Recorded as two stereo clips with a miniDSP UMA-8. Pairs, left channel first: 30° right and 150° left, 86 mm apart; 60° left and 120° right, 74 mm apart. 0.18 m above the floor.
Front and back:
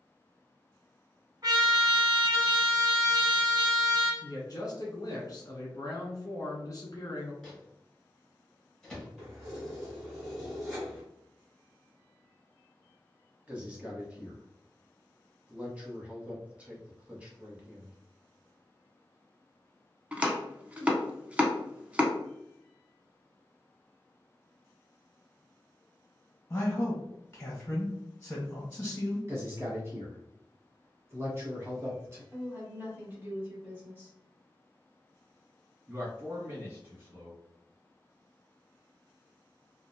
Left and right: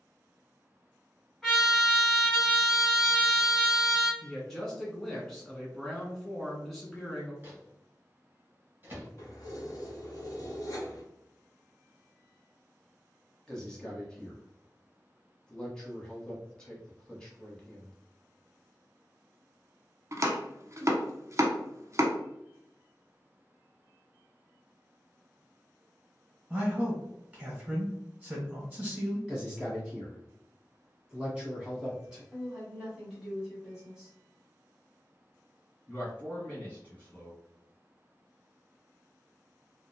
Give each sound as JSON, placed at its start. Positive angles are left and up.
{"t": 1.4, "sound": "a trumpet", "azimuth_deg": 145, "distance_m": 1.5}
{"t": 4.2, "sound": "a man speaking", "azimuth_deg": -25, "distance_m": 1.3}
{"t": 7.4, "sound": "a microwave", "azimuth_deg": -115, "distance_m": 1.1}
{"t": 9.2, "sound": "keys jangling", "azimuth_deg": 65, "distance_m": 1.3}
{"t": 13.5, "sound": "a man speaking", "azimuth_deg": 115, "distance_m": 1.0}
{"t": 20.1, "sound": "chopping", "azimuth_deg": -145, "distance_m": 0.5}
{"t": 26.5, "sound": "a man speaking", "azimuth_deg": -60, "distance_m": 1.0}
{"t": 29.3, "sound": "a man speaking", "azimuth_deg": 170, "distance_m": 1.5}
{"t": 32.3, "sound": "a woman speaking", "azimuth_deg": 170, "distance_m": 1.3}
{"t": 35.9, "sound": "a man speaking", "azimuth_deg": 110, "distance_m": 1.7}